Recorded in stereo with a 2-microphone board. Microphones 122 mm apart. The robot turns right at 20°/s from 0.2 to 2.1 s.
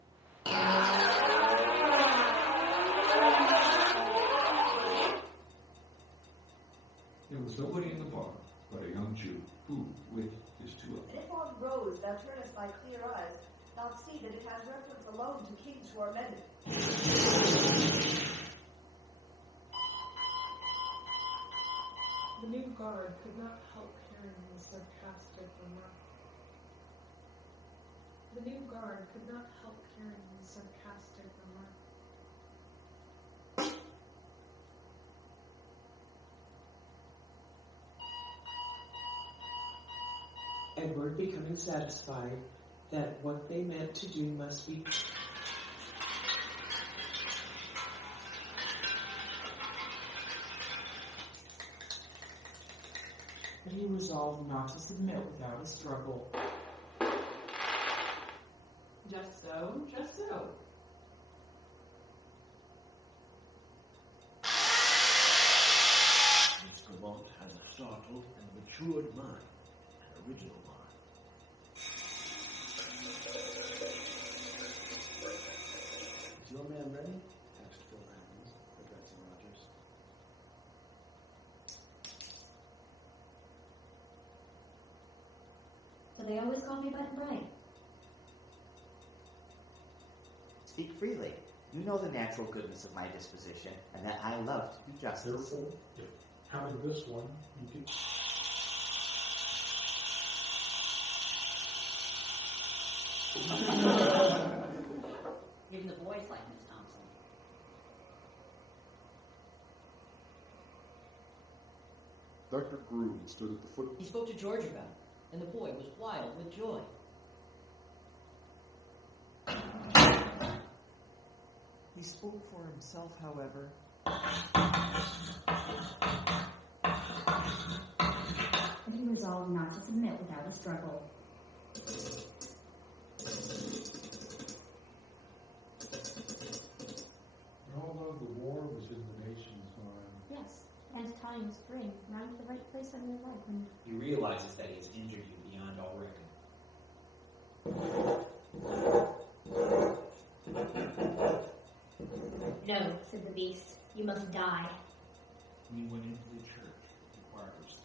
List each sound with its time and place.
0.5 s a zipper: 120° right, 1.2 m; by 5.2 s 90° right, 1.2 m
7.3 s a man speaking: 60° left (ahead or behind), 1.8 m
11.1 s a woman speaking: 70° right (ahead or behind), 1.7 m
16.6 s an explosion: 80° left, 1.9 m
19.7 s an alarm clock: 80° left, 2.5 m
22.4 s a woman speaking: 50° right (ahead or behind), 1.6 m
28.3 s a woman speaking: 10° left (ahead or behind), 1.6 m
33.6 s a snare drum: 30° right (ahead or behind), 0.8 m
38.0 s an alarm clock: 75° left (ahead or behind), 1.6 m
40.8 s a woman speaking: 55° left (ahead or behind), 2 m
44.9 s a chime: 15° right (ahead or behind), 1.5 m
51.3 s a finger snap: 35° right (ahead or behind), 0.9 m
53.6 s a woman speaking: 70° left (ahead or behind), 1.4 m
56.3 s a pop: 10° left (ahead or behind), 0.5 m
59.0 s a woman speaking: 50° left (ahead or behind), 2 m
64.4 s a drill: centre (ahead or behind), 0.6 m
66.6 s a man speaking: 15° right (ahead or behind), 0.9 m
71.8 s a running tap: 55° left (ahead or behind), 2 m
76.4 s a man speaking: 10° right (ahead or behind), 1.0 m
81.7 s a clink: 45° left (ahead or behind), 1.0 m
86.2 s a woman speaking: 45° left (ahead or behind), 1.2 m
90.7 s a man speaking: 30° left (ahead or behind), 0.6 m
95.2 s a man speaking: 60° right (ahead or behind), 2.5 m
97.9 s a camera shutter: 70° right (ahead or behind), 1.6 m
103.3 s laughter: centre (ahead or behind), 0.6 m
105.7 s a woman speaking: 25° right (ahead or behind), 1.0 m
112.5 s a man speaking: 35° right (ahead or behind), 0.6 m
114.0 s a man speaking: 5° left (ahead or behind), 0.9 m
119.5 s a door slam: 35° left (ahead or behind), 1.0 m
122.0 s a woman speaking: 25° left (ahead or behind), 0.6 m
124.1 s writing: 60° left (ahead or behind), 1.0 m
128.9 s a woman speaking: 35° left (ahead or behind), 1.5 m
131.7 s a camera shutter: 35° left (ahead or behind), 0.9 m
137.7 s a man speaking: 45° left (ahead or behind), 2 m
140.3 s a woman speaking: 25° left (ahead or behind), 1.0 m
143.8 s a man speaking: 60° right (ahead or behind), 1.4 m
147.7 s writing: 50° left (ahead or behind), 1.3 m
152.6 s a woman speaking: 70° left (ahead or behind), 1.1 m
155.7 s a man speaking: 70° right (ahead or behind), 2 m